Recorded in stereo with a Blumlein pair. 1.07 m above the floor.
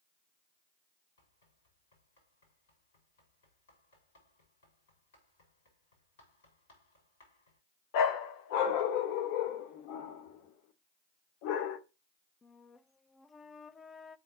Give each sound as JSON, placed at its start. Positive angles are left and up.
{"t": 1.2, "sound": "running footsteps", "azimuth_deg": 60, "distance_m": 7.5}
{"t": 7.9, "sound": "a dog barking", "azimuth_deg": 45, "distance_m": 1.3}
{"t": 12.4, "sound": "a flute", "azimuth_deg": 15, "distance_m": 0.6}